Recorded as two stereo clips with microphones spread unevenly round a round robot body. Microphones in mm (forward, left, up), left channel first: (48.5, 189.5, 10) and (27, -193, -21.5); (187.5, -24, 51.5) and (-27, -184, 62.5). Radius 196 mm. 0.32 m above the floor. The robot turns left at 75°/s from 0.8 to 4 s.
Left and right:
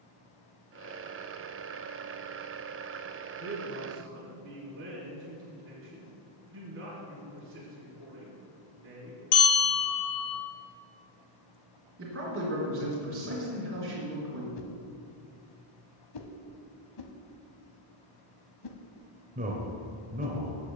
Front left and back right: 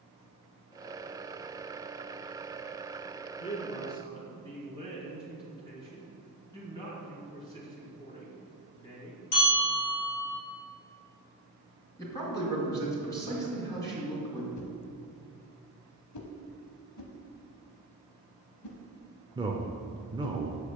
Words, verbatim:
They must not be led into temptation. Do not be persistent for it. Nay. It probably represents precisely how she looked when... No, no.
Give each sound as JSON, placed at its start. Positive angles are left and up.
{"t": 3.4, "sound": "a man speaking", "azimuth_deg": 10, "distance_m": 2.5}
{"t": 9.3, "sound": "a bell", "azimuth_deg": 85, "distance_m": 2.0}
{"t": 12.0, "sound": "a man speaking", "azimuth_deg": -40, "distance_m": 2.5}
{"t": 14.6, "sound": "a whoosh", "azimuth_deg": 50, "distance_m": 0.8}
{"t": 19.4, "sound": "a man speaking", "azimuth_deg": -85, "distance_m": 0.9}